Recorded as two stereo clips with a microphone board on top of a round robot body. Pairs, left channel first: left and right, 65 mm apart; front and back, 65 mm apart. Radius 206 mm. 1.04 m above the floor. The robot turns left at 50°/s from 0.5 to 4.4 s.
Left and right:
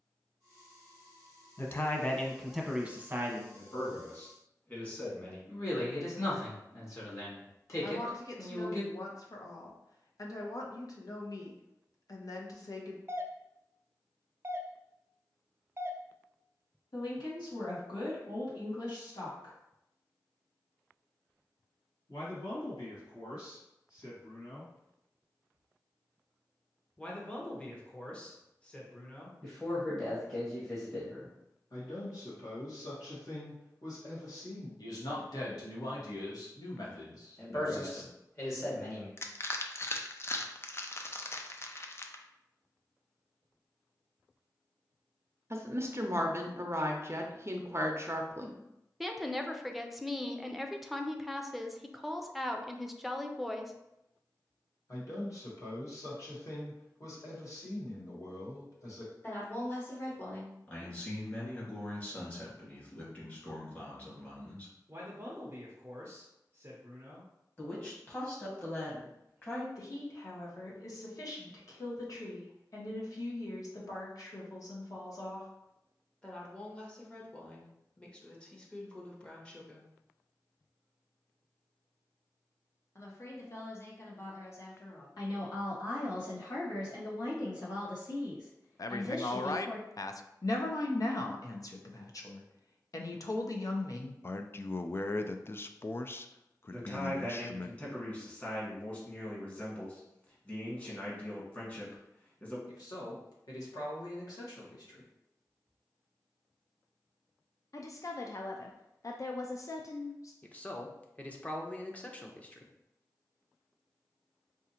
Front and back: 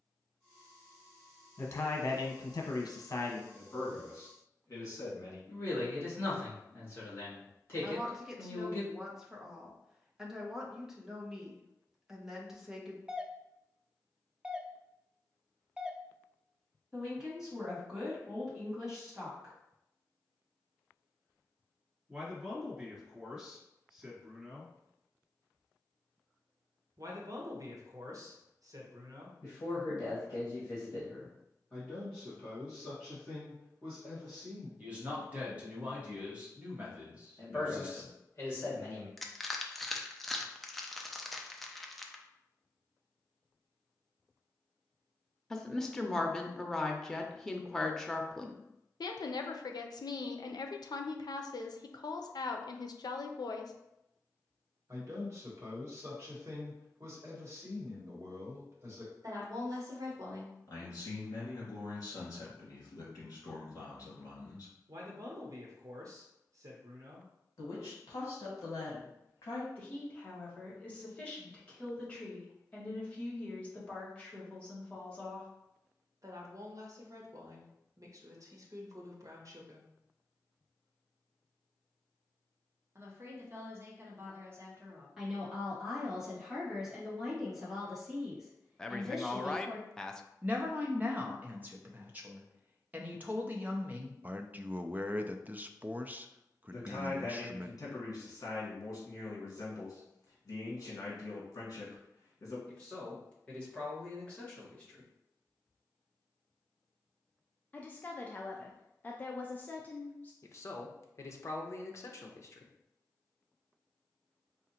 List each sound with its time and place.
1.6 s a man speaking: 45° left, 1.0 m; by 3.4 s 50° right, 1.0 m
3.5 s a man speaking: 75° left, 2 m; by 5.4 s 30° left, 2 m
5.5 s a man speaking: 50° left, 1.6 m
7.8 s a woman speaking: 95° left, 1.1 m
13.1 s a doorbell: 110° right, 0.7 m
16.9 s a woman speaking: 95° left, 1.8 m
22.1 s a man speaking: 100° left, 1.9 m
27.0 s a man speaking: 160° left, 1.1 m
29.4 s a man speaking: 35° left, 1.5 m
31.7 s a man speaking: 75° left, 1.6 m
34.8 s a man speaking: 110° left, 1.2 m
37.4 s a man speaking: 50° left, 2 m
39.2 s crushing: 85° left, 0.7 m
45.5 s a woman speaking: 80° right, 0.8 m
49.0 s a woman speaking: straight ahead, 0.6 m
54.9 s a man speaking: 130° left, 1.4 m
59.2 s a woman speaking: 145° left, 1.3 m
60.7 s a man speaking: 30° left, 2 m
64.9 s a man speaking: 145° right, 0.6 m
67.6 s a woman speaking: 30° left, 1.6 m
69.8 s a woman speaking: 65° left, 1.5 m
76.2 s a woman speaking: 160° left, 1.2 m
83.0 s a woman speaking: 130° left, 1.1 m
85.2 s a woman speaking: 95° left, 1.9 m
88.8 s a man speaking: 75° left, 0.5 m
90.4 s a woman speaking: 115° left, 0.8 m
94.2 s a man speaking: 125° left, 0.5 m
96.7 s a man speaking: 25° left, 1.7 m
102.7 s a man speaking: 70° left, 1.5 m
107.7 s a woman speaking: 60° left, 0.5 m
110.4 s a man speaking: 25° left, 0.9 m